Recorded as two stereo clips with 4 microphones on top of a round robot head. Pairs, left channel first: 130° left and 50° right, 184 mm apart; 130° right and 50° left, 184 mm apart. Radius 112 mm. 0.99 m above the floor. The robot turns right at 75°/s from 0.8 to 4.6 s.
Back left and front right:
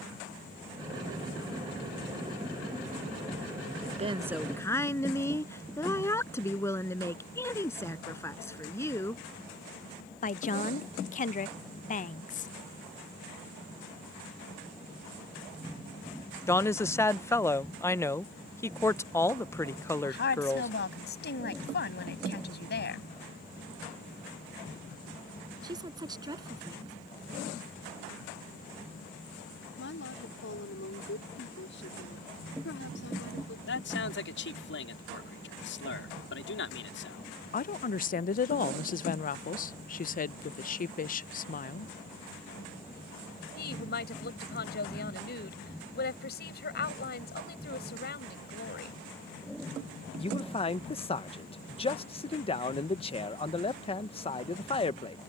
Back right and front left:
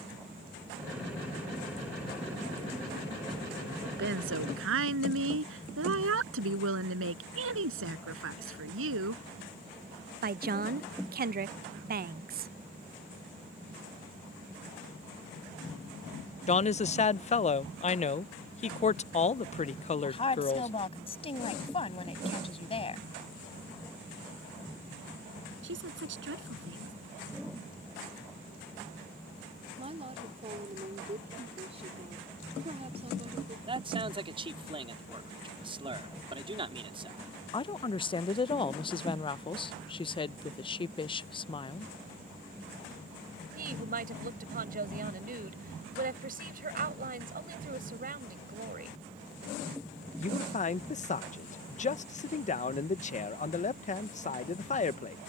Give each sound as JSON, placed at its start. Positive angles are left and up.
{"t": 3.8, "sound": "a woman speaking", "azimuth_deg": -5}
{"t": 10.2, "sound": "a woman speaking", "azimuth_deg": 85}
{"t": 16.5, "sound": "a woman speaking", "azimuth_deg": -160}
{"t": 20.0, "sound": "a woman speaking", "azimuth_deg": 165}
{"t": 25.6, "sound": "a woman speaking", "azimuth_deg": 20}
{"t": 29.8, "sound": "a woman speaking", "azimuth_deg": 105}
{"t": 33.7, "sound": "a man speaking", "azimuth_deg": 110}
{"t": 37.5, "sound": "a woman speaking", "azimuth_deg": 170}
{"t": 43.5, "sound": "a woman speaking", "azimuth_deg": 95}
{"t": 50.2, "sound": "a man speaking", "azimuth_deg": -175}